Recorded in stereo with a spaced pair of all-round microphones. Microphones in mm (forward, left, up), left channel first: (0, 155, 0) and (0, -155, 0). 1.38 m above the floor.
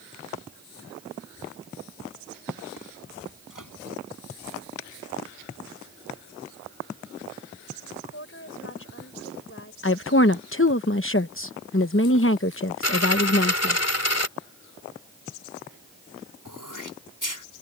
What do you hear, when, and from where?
3.5 s a microwave: 75° left (ahead or behind)
8.0 s a woman speaking: 40° left (ahead or behind)
9.8 s a woman speaking: 40° left (ahead or behind)
12.8 s a dropped coin: 55° left (ahead or behind)
16.4 s throat clearing: 80° left